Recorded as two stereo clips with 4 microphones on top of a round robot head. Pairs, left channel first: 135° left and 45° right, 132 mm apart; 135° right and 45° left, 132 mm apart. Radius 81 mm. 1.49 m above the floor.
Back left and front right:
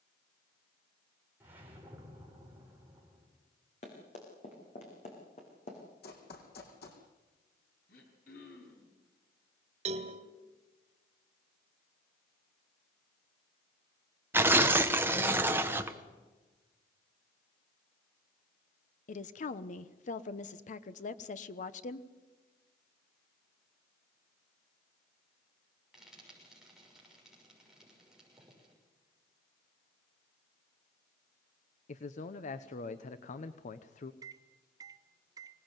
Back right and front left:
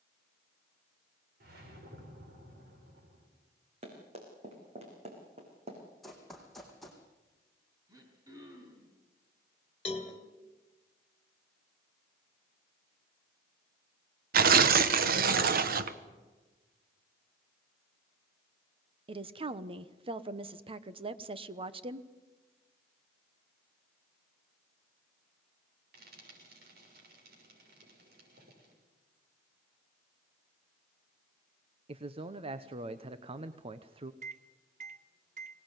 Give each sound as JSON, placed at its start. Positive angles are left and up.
{"t": 1.4, "sound": "a whoosh", "azimuth_deg": 30, "distance_m": 4.5}
{"t": 3.8, "sound": "running footsteps", "azimuth_deg": 90, "distance_m": 6.5}
{"t": 6.0, "sound": "running footsteps", "azimuth_deg": 135, "distance_m": 4.0}
{"t": 7.9, "sound": "throat clearing", "azimuth_deg": 110, "distance_m": 5.0}
{"t": 9.8, "sound": "a cowbell", "azimuth_deg": -80, "distance_m": 2.0}
{"t": 14.3, "sound": "tearing paper", "azimuth_deg": 30, "distance_m": 1.2}
{"t": 19.1, "sound": "a woman speaking", "azimuth_deg": 100, "distance_m": 1.1}
{"t": 25.9, "sound": "frying", "azimuth_deg": 40, "distance_m": 6.5}
{"t": 31.9, "sound": "a man speaking", "azimuth_deg": 95, "distance_m": 0.9}
{"t": 34.2, "sound": "a microwave", "azimuth_deg": 15, "distance_m": 0.5}